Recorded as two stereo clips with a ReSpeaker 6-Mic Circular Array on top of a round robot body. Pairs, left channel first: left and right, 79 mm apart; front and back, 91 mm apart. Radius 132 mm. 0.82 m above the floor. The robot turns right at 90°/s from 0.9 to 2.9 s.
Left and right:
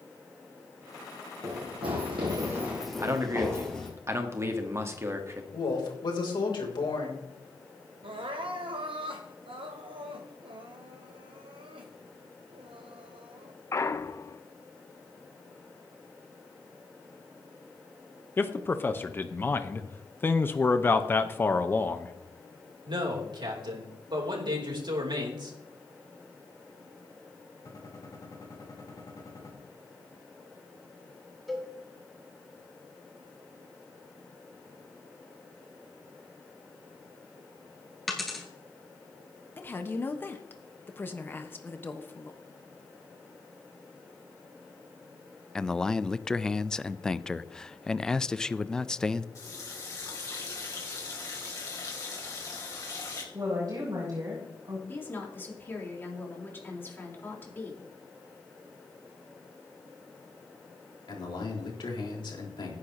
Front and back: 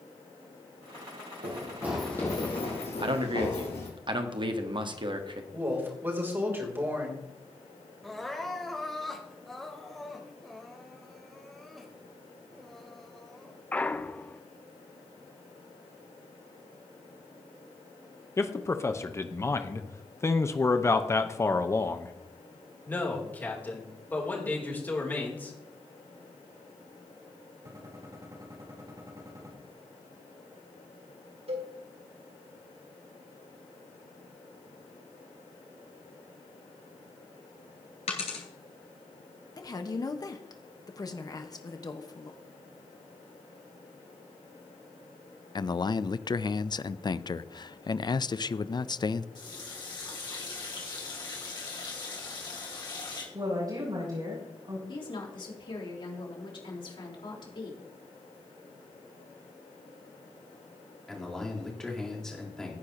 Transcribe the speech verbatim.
I don't agree with you. I don't believe in muscular... Wolf was a soldier born. If the professor didn't mind, things were about that far along. No, Captain, but one danger still remains. And how do you know that? The prisoner asked with a doleful look. And the lion licked her hands and thanked her, and asked if she would not stay in... Well, I do, my dear. Oh, he is not the superior young woman which Emma's friend ought to be. And the lion licked her hands and thanked her.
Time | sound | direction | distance
1.4 | running footsteps | 150° right | 2 m
3.0 | a man speaking | 145° right | 1.4 m
5.5 | a woman speaking | 110° left | 3 m
8.0 | crying | 85° right | 1.4 m
13.7 | a clunk | 65° left | 0.9 m
18.4 | a man speaking | 45° left | 1.0 m
22.9 | a man speaking | 70° right | 3 m
27.6 | a gunshot | 130° left | 4 m
31.5 | a cowbell | straight behind | 2.5 m
38.1 | a dropped coin | straight ahead | 1.4 m
39.6 | a woman speaking | 35° left | 1.2 m
45.5 | a man speaking | 10° left | 0.6 m
49.4 | a running tap | 40° left | 3 m
53.3 | a woman speaking | 145° right | 7 m
54.9 | a woman speaking | 25° left | 4 m
61.1 | a man speaking | 85° left | 4 m